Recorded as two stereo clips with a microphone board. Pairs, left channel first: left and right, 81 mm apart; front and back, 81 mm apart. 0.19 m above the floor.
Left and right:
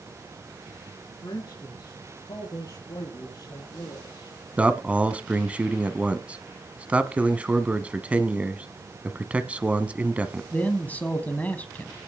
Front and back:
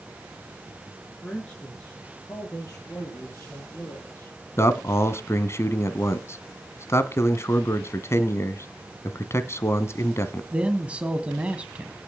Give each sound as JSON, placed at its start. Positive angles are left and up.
{"t": 1.2, "sound": "a man speaking", "azimuth_deg": 75, "distance_m": 3.0}
{"t": 4.6, "sound": "a man speaking", "azimuth_deg": -25, "distance_m": 1.3}
{"t": 10.5, "sound": "a man speaking", "azimuth_deg": 125, "distance_m": 1.2}